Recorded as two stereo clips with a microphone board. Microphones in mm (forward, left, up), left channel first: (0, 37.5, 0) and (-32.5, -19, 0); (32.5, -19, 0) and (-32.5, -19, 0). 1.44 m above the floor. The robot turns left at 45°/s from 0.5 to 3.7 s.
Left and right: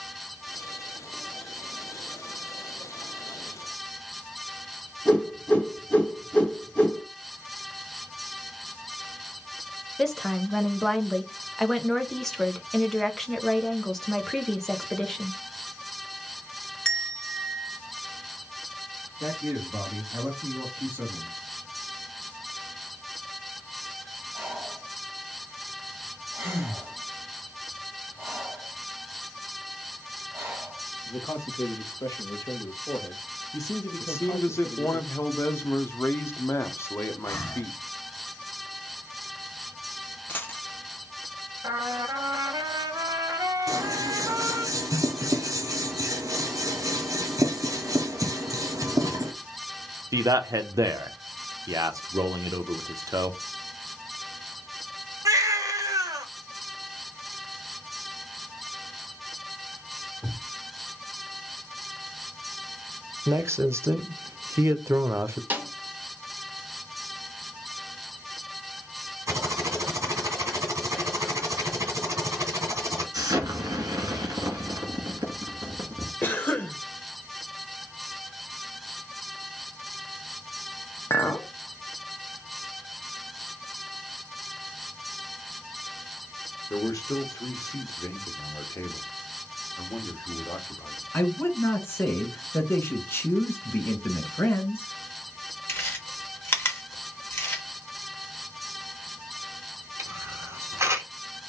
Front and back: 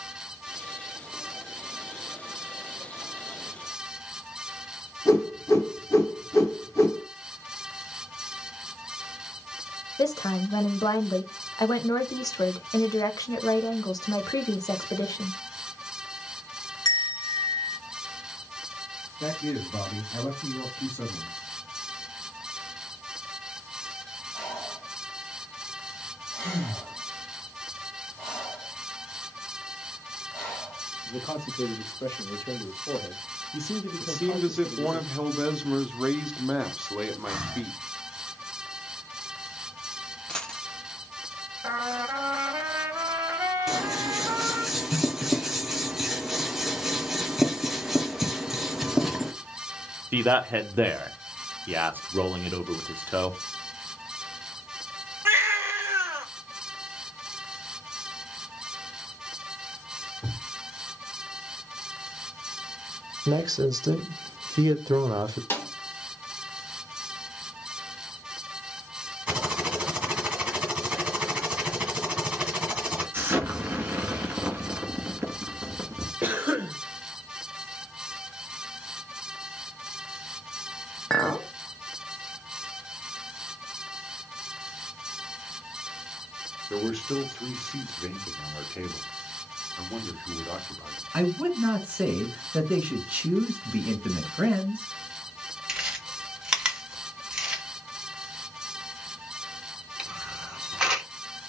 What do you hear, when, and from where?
5.0 s a whoosh: 5° right, 1.8 m
10.0 s a woman speaking: 25° right, 0.7 m
16.9 s a bell: 15° right, 1.2 m
19.2 s a man speaking: 55° right, 2 m
24.4 s breathing: 65° right, 2 m
31.1 s a man speaking: 35° left, 1.1 m
34.0 s a man speaking: 100° left, 0.7 m
37.3 s breathing: 105° left, 1.2 m
40.3 s a dropped coin: 65° left, 0.8 m
41.6 s a trumpet: 130° right, 1.0 m
43.7 s scissors: 95° right, 0.8 m
50.1 s a man speaking: 125° right, 0.6 m
55.2 s a baby crying: 130° right, 0.8 m
60.2 s a thud: 65° right, 1.2 m
63.3 s a man speaking: 165° right, 0.5 m
65.5 s a snare drum: 55° right, 1.3 m
69.3 s typing on a keyboard: 110° right, 2.0 m
73.1 s an explosion: 120° right, 1.4 m
76.2 s a cough: 120° left, 0.9 m
81.1 s a clink: 70° left, 0.8 m
86.7 s a man speaking: 95° left, 1.1 m
91.1 s a man speaking: 110° left, 1.6 m
95.7 s chewing: 105° left, 1.1 m
100.0 s a camera shutter: 105° right, 1.0 m